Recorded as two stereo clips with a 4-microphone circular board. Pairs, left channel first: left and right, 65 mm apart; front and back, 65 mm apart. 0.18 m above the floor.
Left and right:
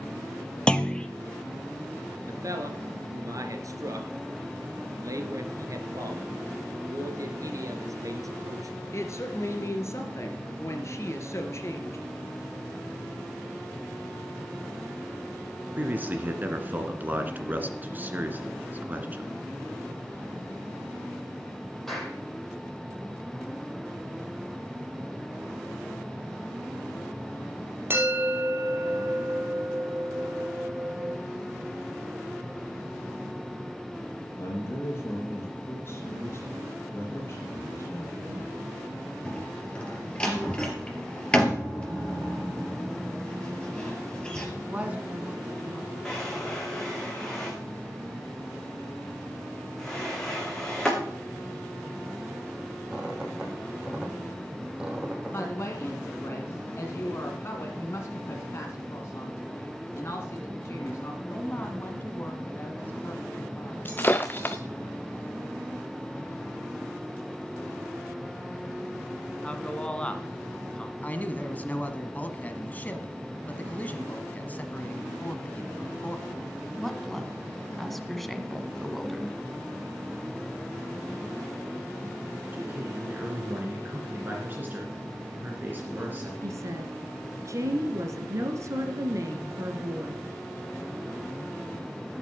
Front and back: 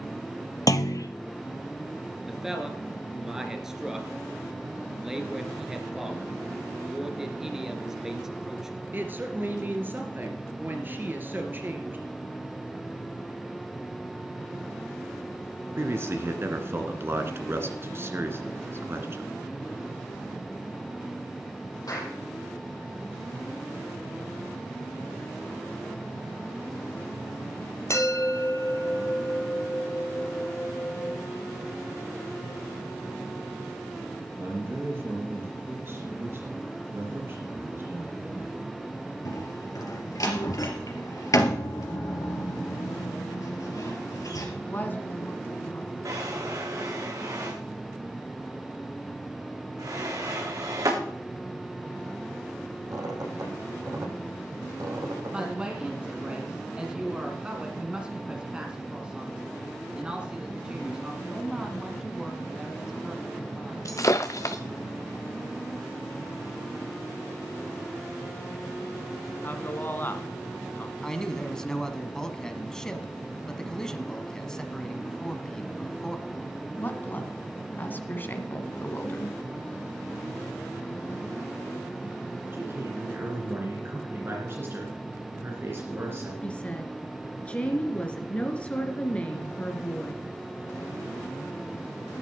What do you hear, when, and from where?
0.7 s a clunk: 15° left, 0.9 m
2.3 s a man speaking: 100° right, 2 m
8.9 s a woman speaking: 125° left, 2.5 m
15.8 s a man speaking: 145° right, 1.7 m
21.9 s a clap: 5° left, 5 m
27.9 s a bell: 40° right, 2.5 m
34.4 s a man speaking: 135° left, 3 m
39.2 s a door slam: 15° left, 3 m
44.6 s a woman speaking: 40° right, 1.7 m
46.0 s a drawer: 170° left, 4 m
52.9 s a squeak: 165° right, 5.5 m
55.3 s a woman speaking: 115° left, 1.4 m
61.2 s a woman speaking: 105° left, 1.5 m
63.9 s breaking glass: 30° left, 1.0 m
69.4 s a man speaking: 25° left, 1.4 m
71.0 s a man speaking: 65° left, 1.3 m
76.8 s a woman speaking: 5° left, 1.4 m
82.5 s a man speaking: 140° right, 2.5 m
86.4 s a woman speaking: 70° right, 2 m